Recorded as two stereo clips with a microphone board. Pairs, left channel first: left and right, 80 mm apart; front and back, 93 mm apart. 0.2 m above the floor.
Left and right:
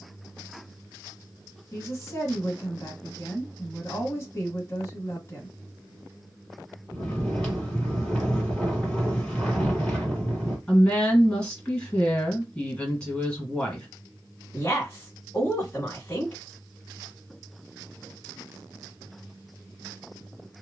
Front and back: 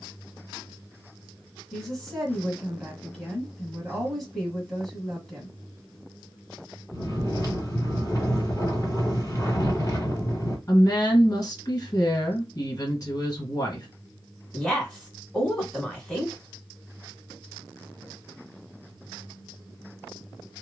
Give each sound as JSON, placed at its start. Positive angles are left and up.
{"t": 1.7, "sound": "a woman speaking", "azimuth_deg": 80, "distance_m": 1.3}
{"t": 6.9, "sound": "snoring", "azimuth_deg": 15, "distance_m": 1.8}
{"t": 10.7, "sound": "a woman speaking", "azimuth_deg": 15, "distance_m": 1.6}
{"t": 14.5, "sound": "a woman speaking", "azimuth_deg": 80, "distance_m": 1.2}